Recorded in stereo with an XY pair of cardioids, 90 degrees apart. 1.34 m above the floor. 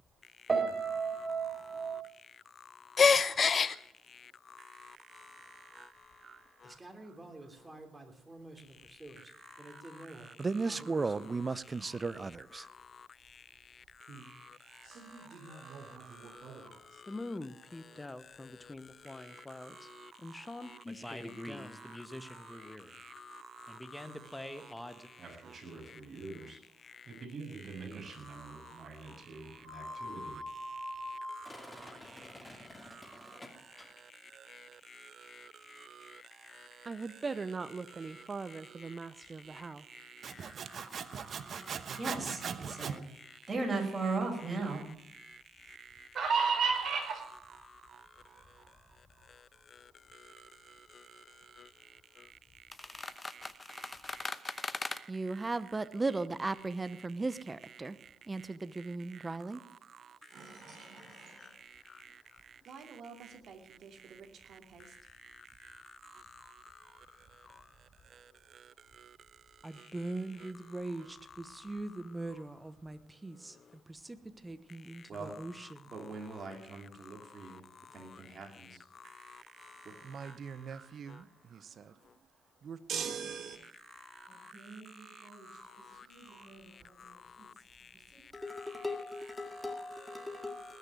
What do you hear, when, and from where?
0.5 s a piano: 30° right, 3.5 m
3.0 s a gasp: 50° left, 0.6 m
6.6 s a man speaking: 10° right, 3.5 m
10.4 s a man speaking: 25° right, 0.6 m
14.1 s a man speaking: 60° right, 4 m
17.1 s a woman speaking: 25° left, 0.9 m
20.9 s a man speaking: 10° left, 1.4 m
25.2 s a man speaking: 40° right, 7.5 m
29.6 s a flute: 60° right, 8.5 m
31.4 s a rattle: 15° left, 2.5 m
36.9 s a woman speaking: 30° right, 0.6 m
40.2 s sawing: 50° right, 1.0 m
42.0 s a woman speaking: 30° right, 7 m
46.1 s a scream: 50° right, 5.5 m
52.7 s a squeak: 30° left, 0.9 m
55.1 s a woman speaking: 15° right, 0.8 m
60.3 s a rattle: 65° right, 9 m
62.6 s a woman speaking: 60° right, 3 m
69.6 s a woman speaking: 10° right, 1.2 m
75.1 s a man speaking: 40° right, 3.5 m
80.0 s a man speaking: 50° right, 1.0 m
82.9 s a chime: 65° right, 2 m
84.3 s a woman speaking: 60° right, 10 m
88.3 s dishes clattering: 20° left, 2.0 m